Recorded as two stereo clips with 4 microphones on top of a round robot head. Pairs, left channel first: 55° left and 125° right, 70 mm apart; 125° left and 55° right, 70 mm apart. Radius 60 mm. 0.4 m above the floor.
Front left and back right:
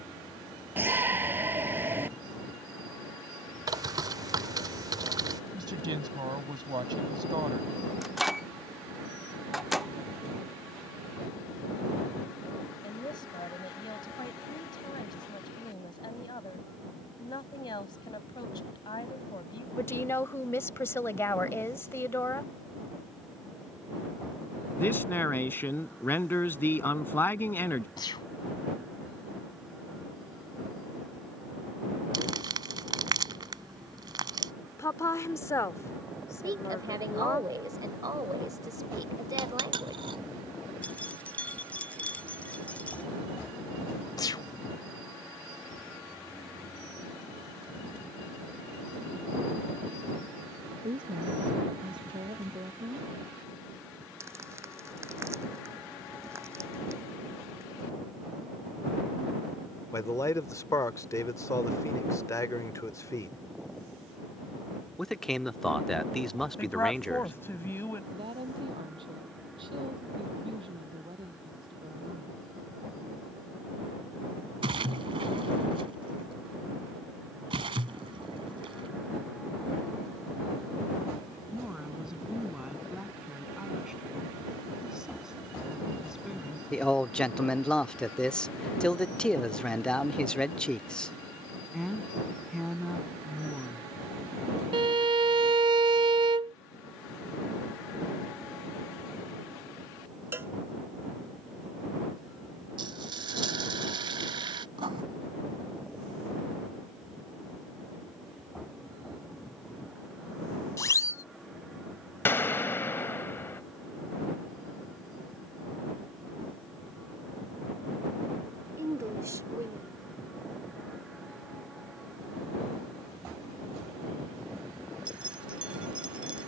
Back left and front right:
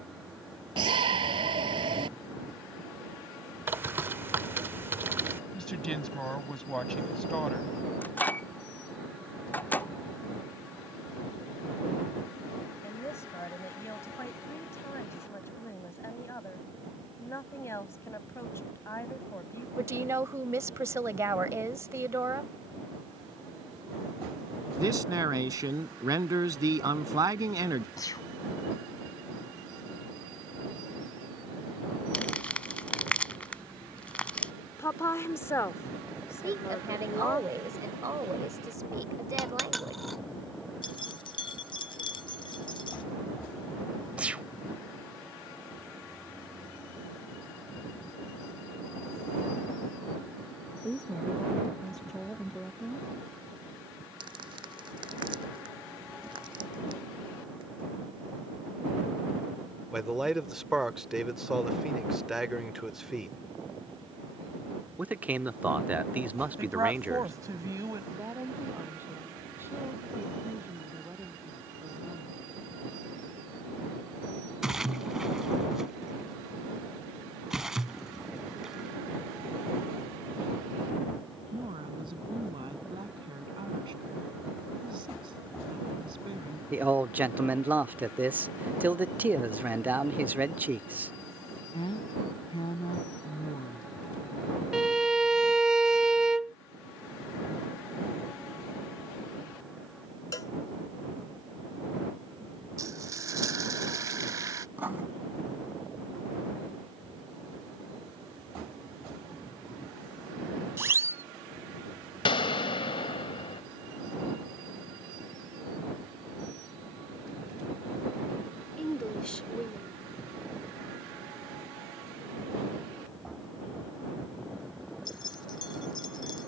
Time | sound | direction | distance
0.8 | a shout | 60° right | ?
3.7 | a bird | 110° right | ?
5.5 | a woman speaking | 150° right | ?
8.0 | a microwave | 150° left | ?
12.8 | a woman speaking | 70° left | ?
19.8 | a woman speaking | straight ahead | ?
24.8 | a man speaking | 10° right | ?
28.0 | a gunshot | 85° left | ?
32.1 | crumpling | 160° right | ?
34.8 | a woman speaking | 85° left | ?
36.4 | a woman speaking | 95° right | ?
39.4 | a dropped coin | 145° right | ?
40.8 | keys jangling | 125° left | ?
44.2 | a gunshot | 20° left | ?
50.8 | a woman speaking | 145° right | ?
54.2 | crumpling | 70° right | ?
59.9 | a man speaking | 30° left | ?
65.0 | a man speaking | 25° right | ?
66.6 | a woman speaking | 5° right | ?
68.1 | a woman speaking | 115° right | ?
74.6 | a splash | 135° right | ?
81.5 | a woman speaking | 45° right | ?
86.7 | a man speaking | 15° right | ?
91.7 | a woman speaking | 140° left | ?
94.7 | a violin | 135° right | ?
100.3 | a cowbell | 175° left | ?
102.8 | frying | 105° right | ?
104.8 | writing | 120° right | ?
110.8 | a siren | 5° left | ?
112.2 | a gunshot | 115° left | ?
118.8 | a woman speaking | 160° right | ?
125.0 | keys jangling | 155° left | ?